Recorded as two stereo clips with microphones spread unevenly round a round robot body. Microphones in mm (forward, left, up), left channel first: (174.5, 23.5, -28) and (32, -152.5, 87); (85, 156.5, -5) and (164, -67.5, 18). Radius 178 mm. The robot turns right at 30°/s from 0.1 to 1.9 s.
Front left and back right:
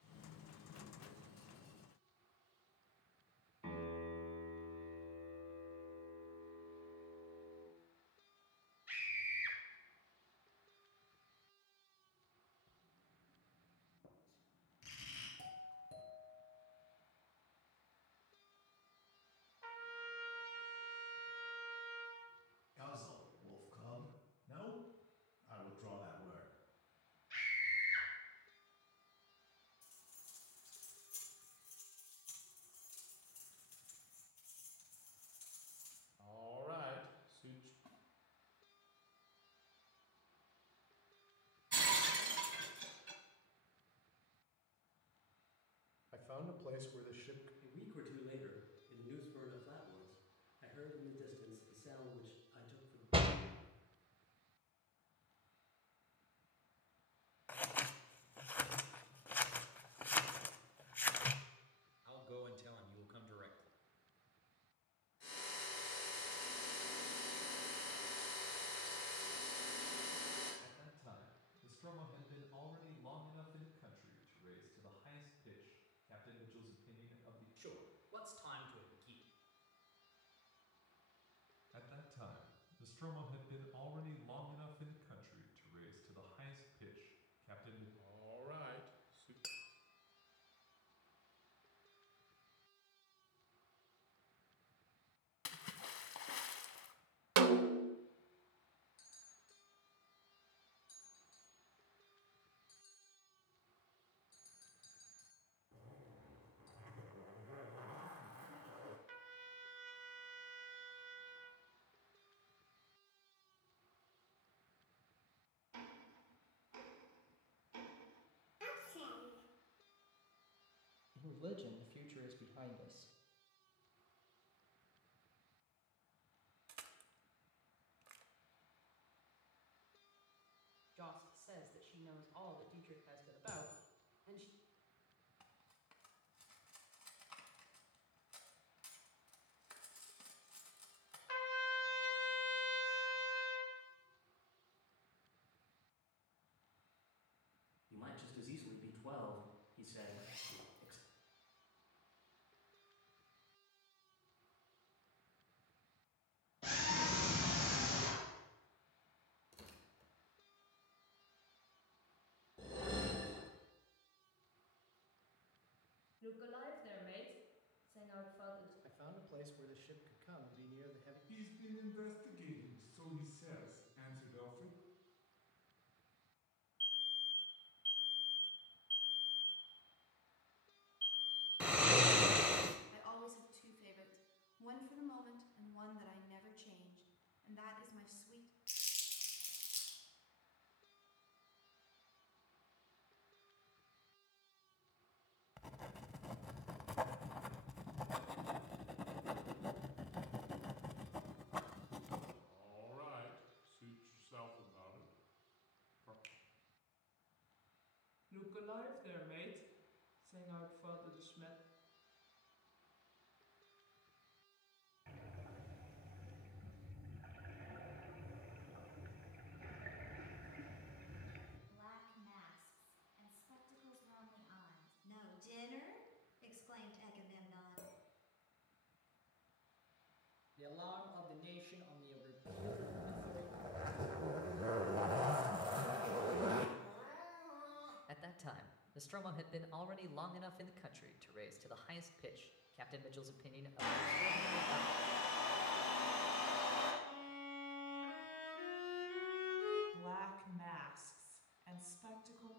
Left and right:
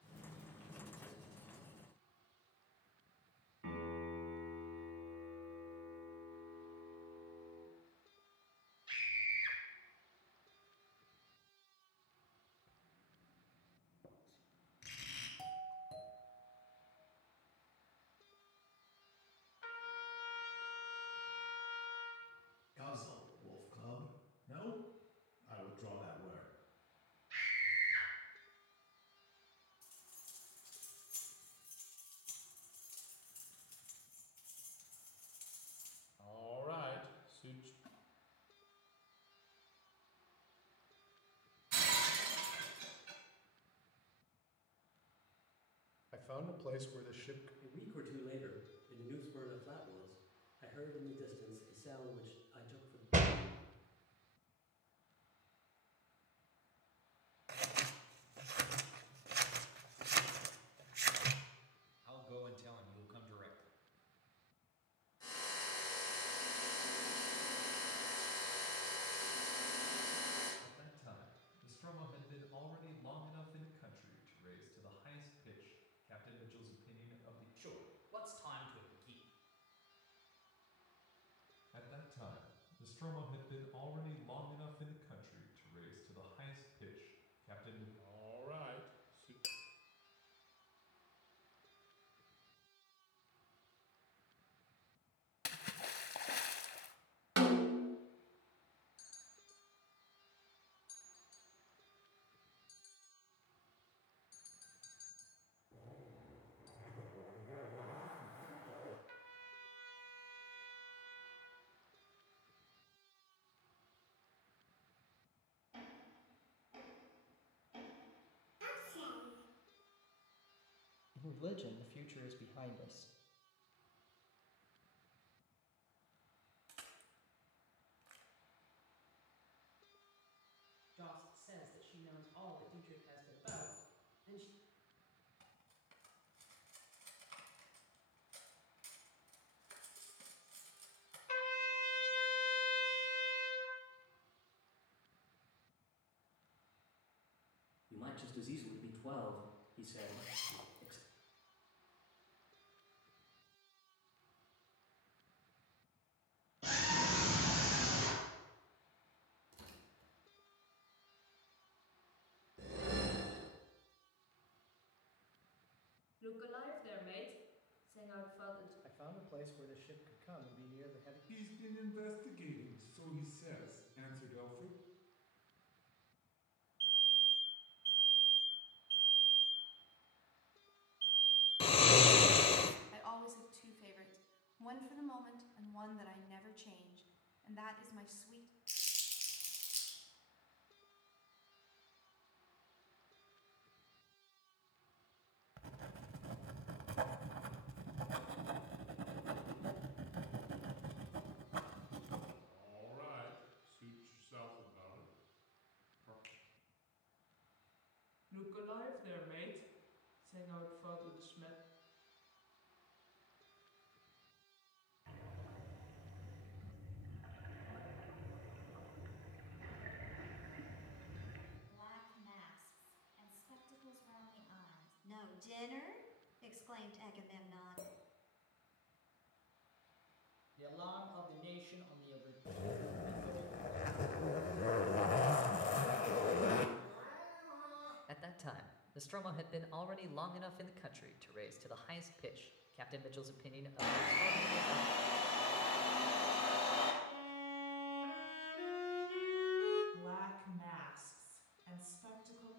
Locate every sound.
3.6 s a piano: 50° right, 2.5 m
8.9 s a scream: 5° right, 1.3 m
12.7 s writing: 65° left, 2.5 m
15.4 s a doorbell: 20° left, 3 m
19.6 s a trumpet: 135° left, 1.5 m
22.8 s a man speaking: 70° left, 4.5 m
27.3 s a scream: 45° right, 4.5 m
29.8 s keys jangling: 60° left, 4.5 m
36.2 s a man speaking: 115° left, 1.2 m
37.8 s a splash: 145° left, 1.6 m
41.7 s breaking glass: 80° right, 1.5 m
46.1 s a man speaking: 30° left, 1.5 m
47.6 s a man speaking: 30° left, 5.5 m
53.1 s a door slam: 30° right, 1.0 m
57.5 s scissors: 20° right, 0.6 m
62.0 s a man speaking: 75° right, 1.5 m
65.2 s a drill: 35° left, 5.5 m
70.6 s a man speaking: 85° left, 2 m
77.6 s a man speaking: 75° right, 1.5 m
81.7 s a man speaking: straight behind, 1.5 m
88.0 s a man speaking: 80° right, 1.0 m
89.4 s tapping: 95° left, 0.9 m
95.5 s a splash: 60° left, 0.7 m
97.4 s a snare drum: 125° right, 0.6 m
99.0 s a bell: 85° left, 3 m
105.7 s a zipper: 165° right, 0.8 m
109.1 s a trumpet: 95° right, 1.0 m
115.7 s ticking: 135° right, 0.6 m
118.6 s a child speaking: 40° right, 5 m
121.2 s a man speaking: 130° left, 1.0 m
126.7 s crushing: 105° right, 0.7 m
131.0 s a woman speaking: 105° right, 1.2 m
133.5 s a dropped coin: 20° right, 3 m
135.4 s cutlery clinking: 35° right, 2 m
141.3 s a trumpet: 55° left, 3 m
147.9 s a man speaking: 40° left, 5.5 m
150.0 s a zipper: 115° left, 0.9 m
156.6 s a scream: 10° right, 4 m
159.5 s tearing paper: 45° right, 3.5 m
162.6 s a whoosh: 30° right, 2 m
166.2 s a woman speaking: 90° left, 3 m
168.8 s a man speaking: 150° right, 1.0 m
171.3 s a man speaking: 60° left, 4 m
176.8 s a fire alarm: 115° left, 2.5 m
181.6 s snoring: 90° left, 0.5 m
182.9 s a woman speaking: 25° left, 2.5 m
188.7 s crumpling: 10° right, 3.5 m
195.6 s writing: 30° right, 0.7 m
202.4 s a man speaking: 35° right, 3.5 m
206.2 s a finger snap: 155° right, 1.0 m
208.3 s a woman speaking: 60° right, 3 m
215.1 s breathing: 70° right, 1.3 m
221.7 s a woman speaking: 50° left, 3 m
225.0 s a woman speaking: 15° left, 3 m
227.8 s a clink: 5° right, 2.5 m
230.6 s a man speaking: 70° right, 2.5 m
232.4 s a zipper: 130° left, 0.6 m
236.8 s crying: 40° right, 4.5 m
238.1 s a man speaking: 35° left, 1.1 m
243.8 s a blender: 40° left, 3 m
247.0 s a violin: 45° left, 5 m
249.9 s a woman speaking: 55° right, 3.5 m